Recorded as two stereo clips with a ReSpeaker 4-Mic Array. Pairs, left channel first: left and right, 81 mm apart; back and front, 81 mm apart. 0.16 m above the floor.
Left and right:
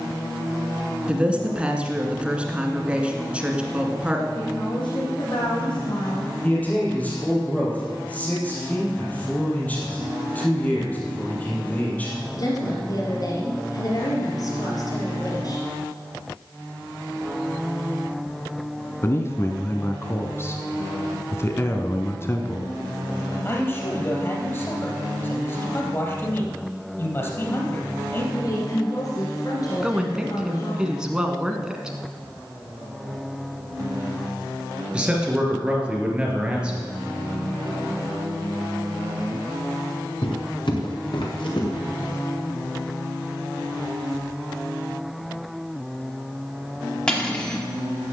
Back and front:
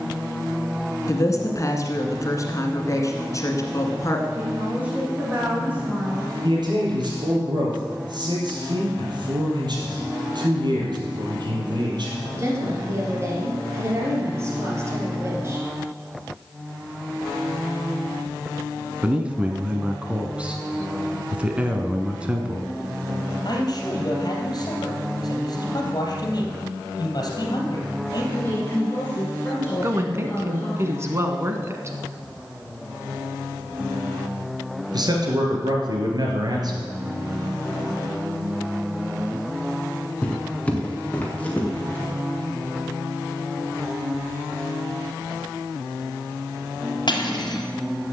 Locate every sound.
1.1 s a woman speaking: 160° right, 1.8 m
4.3 s a woman speaking: 70° left, 6.5 m
6.4 s a man speaking: 20° left, 4.5 m
12.3 s a woman speaking: 55° left, 4 m
19.0 s a man speaking: 65° left, 1.2 m
23.4 s a man speaking: 145° left, 3.5 m
28.3 s a woman speaking: 125° left, 2.5 m
29.8 s a woman speaking: 15° right, 1.4 m
34.9 s a man speaking: 15° right, 3 m
40.2 s footsteps: 105° left, 2.5 m; by 42.1 s 115° left, 4 m
47.1 s cutlery clinking: 165° left, 2 m